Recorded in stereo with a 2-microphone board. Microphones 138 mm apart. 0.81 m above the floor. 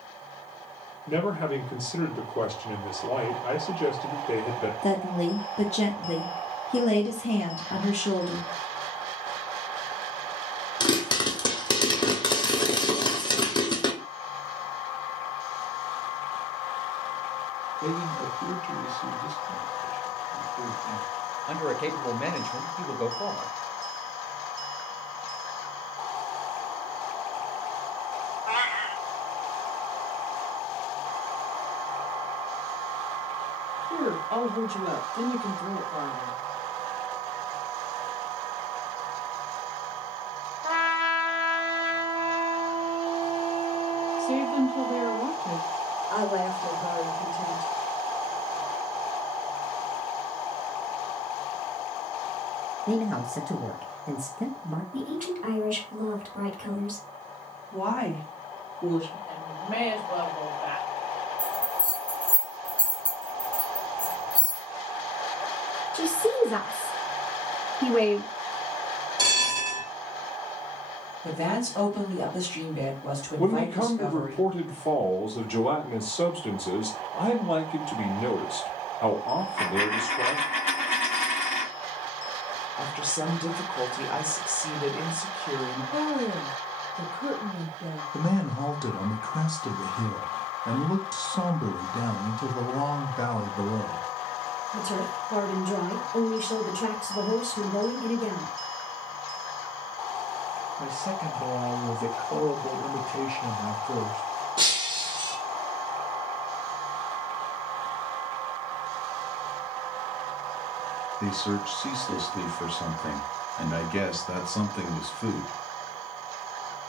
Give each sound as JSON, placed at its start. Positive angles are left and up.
{"t": 1.1, "sound": "a man speaking", "side_deg": 40, "distance_m": 1.4}
{"t": 4.8, "sound": "a woman speaking", "side_deg": 55, "distance_m": 0.6}
{"t": 10.8, "sound": "a pop", "side_deg": 35, "distance_m": 0.6}
{"t": 17.8, "sound": "a man speaking", "side_deg": -60, "distance_m": 1.1}
{"t": 21.5, "sound": "a man speaking", "side_deg": 5, "distance_m": 0.7}
{"t": 28.4, "sound": "a cat meowing", "side_deg": 80, "distance_m": 1.3}
{"t": 33.9, "sound": "a woman speaking", "side_deg": -50, "distance_m": 1.1}
{"t": 40.6, "sound": "a trumpet", "side_deg": -40, "distance_m": 1.1}
{"t": 44.2, "sound": "a woman speaking", "side_deg": -60, "distance_m": 0.7}
{"t": 46.1, "sound": "a woman speaking", "side_deg": 65, "distance_m": 1.6}
{"t": 52.9, "sound": "a man speaking", "side_deg": -5, "distance_m": 0.5}
{"t": 54.9, "sound": "a woman speaking", "side_deg": -75, "distance_m": 1.4}
{"t": 57.7, "sound": "a woman speaking", "side_deg": 15, "distance_m": 1.6}
{"t": 59.3, "sound": "a woman speaking", "side_deg": 30, "distance_m": 1.8}
{"t": 61.4, "sound": "a bell", "side_deg": 35, "distance_m": 1.8}
{"t": 65.9, "sound": "a woman speaking", "side_deg": 10, "distance_m": 0.7}
{"t": 69.2, "sound": "a bell", "side_deg": -30, "distance_m": 0.9}
{"t": 71.2, "sound": "a woman speaking", "side_deg": 25, "distance_m": 1.8}
{"t": 73.4, "sound": "a man speaking", "side_deg": 45, "distance_m": 1.4}
{"t": 79.3, "sound": "a dropped coin", "side_deg": 15, "distance_m": 1.7}
{"t": 82.8, "sound": "a woman speaking", "side_deg": -10, "distance_m": 0.6}
{"t": 85.9, "sound": "a woman speaking", "side_deg": -45, "distance_m": 0.8}
{"t": 88.1, "sound": "a man speaking", "side_deg": 30, "distance_m": 0.5}
{"t": 94.7, "sound": "a woman speaking", "side_deg": 65, "distance_m": 1.2}
{"t": 100.8, "sound": "a man speaking", "side_deg": -5, "distance_m": 0.7}
{"t": 104.6, "sound": "breaking glass", "side_deg": -35, "distance_m": 0.7}
{"t": 111.2, "sound": "a man speaking", "side_deg": 5, "distance_m": 0.7}